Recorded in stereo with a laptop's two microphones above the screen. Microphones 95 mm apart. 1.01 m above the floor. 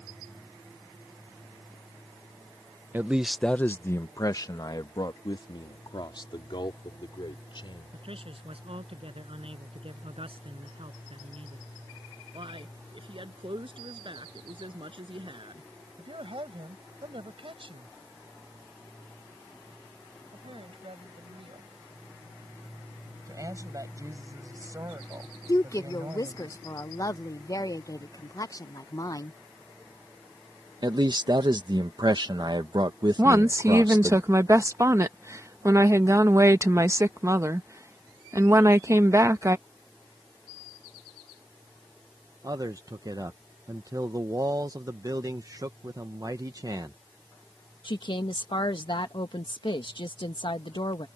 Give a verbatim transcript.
At least that is the impression I have brought with me across the gulf of the great chain. Patricius was altogether unable to give Augustine the help that he needed. Why, if he had clothes to his back, it was as much as he had. If you're ahead of him, he'll never catch you. A hand rather than real. To answer that, Jesus is historical. Do give your whiskers for a lovely, variegated complexion like mine. At least that is the impression I have brought with me. Once he even took my best bonnet when I had gone away to my sick mother, and when I came back I... Others took it up, until the walls of the building shook with a mighty chant. She came as far as that open space just inside the doorway.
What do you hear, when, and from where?
2.9 s a man speaking: 20° right (ahead or behind); by 8.0 s 60° left (ahead or behind)
7.9 s a man speaking: 80° right
12.3 s a man speaking: 65° right (ahead or behind)
16.0 s a man speaking: 70° right (ahead or behind)
20.3 s a woman speaking: 80° right
23.3 s a woman speaking: 40° right (ahead or behind)
25.5 s a woman speaking: 40° left (ahead or behind)
30.8 s a man speaking: 50° right (ahead or behind)
33.2 s a woman speaking: 30° right (ahead or behind)
42.4 s a man speaking: 40° right (ahead or behind)
47.9 s a woman speaking: 60° left (ahead or behind)